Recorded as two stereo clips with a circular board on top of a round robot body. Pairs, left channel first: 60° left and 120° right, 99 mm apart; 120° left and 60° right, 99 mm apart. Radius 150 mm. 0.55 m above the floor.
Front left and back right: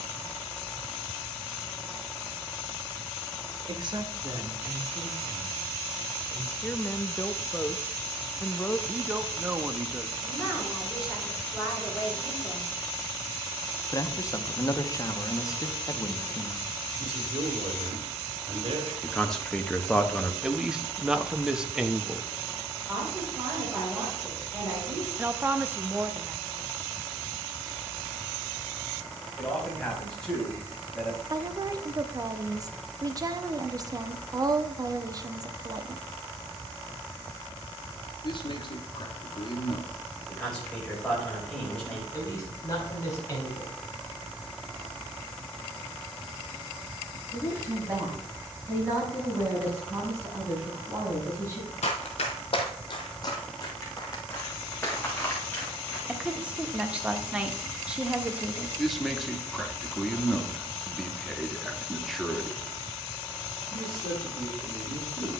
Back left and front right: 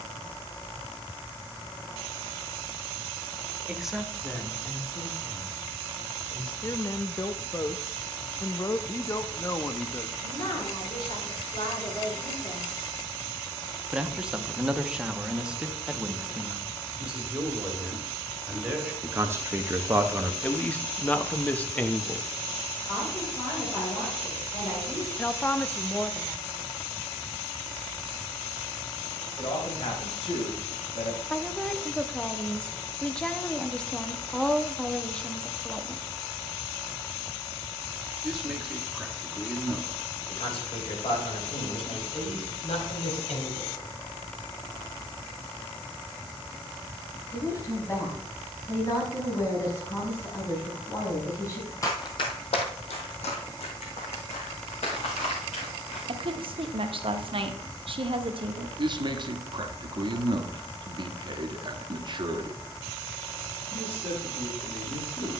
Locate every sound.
3.7 s a woman speaking: 140° right, 1.2 m; by 6.5 s 160° left, 3 m
6.6 s a woman speaking: 125° left, 0.6 m
8.9 s a man speaking: 170° left, 0.8 m
10.2 s a woman speaking: 160° left, 3 m
13.9 s a man speaking: 15° left, 1.1 m
17.0 s a man speaking: 140° right, 2.5 m
19.0 s a man speaking: 20° right, 0.9 m
20.4 s a man speaking: 170° left, 1.0 m
22.9 s a woman speaking: 170° left, 3.5 m
25.2 s a woman speaking: straight behind, 0.9 m
29.4 s a man speaking: 145° left, 4 m
31.3 s a woman speaking: 165° right, 1.0 m
38.2 s a man speaking: 30° left, 1.4 m
40.3 s a man speaking: 145° left, 4 m
42.1 s a man speaking: 120° left, 3.5 m
47.3 s a woman speaking: 175° left, 4.5 m
51.8 s running footsteps: 60° left, 1.1 m; by 56.0 s 135° left, 4 m
56.1 s a woman speaking: 40° right, 1.4 m
58.8 s a man speaking: 30° right, 1.5 m
63.7 s a man speaking: 165° right, 4.5 m